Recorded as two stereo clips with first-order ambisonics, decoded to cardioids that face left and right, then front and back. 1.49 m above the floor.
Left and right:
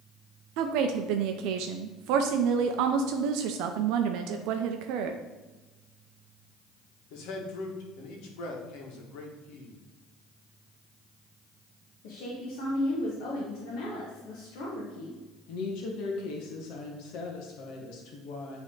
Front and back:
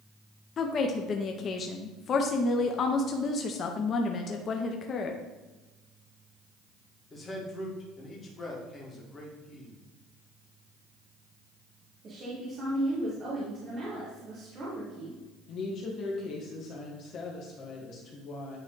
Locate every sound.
0.6 s a woman speaking: 65° right, 0.5 m
7.1 s a man speaking: 75° left, 1.7 m
12.0 s a woman speaking: 115° left, 1.4 m
15.5 s a woman speaking: 55° left, 1.2 m